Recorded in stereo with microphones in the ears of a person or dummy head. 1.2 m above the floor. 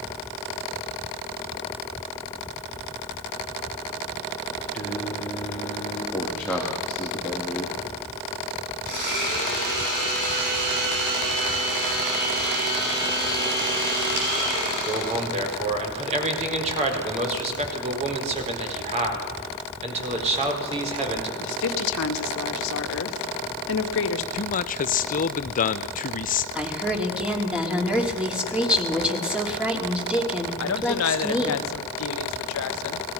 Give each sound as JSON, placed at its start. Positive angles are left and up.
{"t": 4.7, "sound": "singing", "side_deg": 10, "distance_m": 3.0}
{"t": 6.1, "sound": "a man speaking", "side_deg": 10, "distance_m": 2.5}
{"t": 8.8, "sound": "a blender", "side_deg": -50, "distance_m": 5.0}
{"t": 14.8, "sound": "a man speaking", "side_deg": -35, "distance_m": 4.0}
{"t": 21.4, "sound": "a woman speaking", "side_deg": 70, "distance_m": 1.7}
{"t": 24.3, "sound": "a man speaking", "side_deg": 40, "distance_m": 0.6}
{"t": 26.6, "sound": "a woman speaking", "side_deg": -5, "distance_m": 3.0}
{"t": 30.6, "sound": "a woman speaking", "side_deg": 80, "distance_m": 1.1}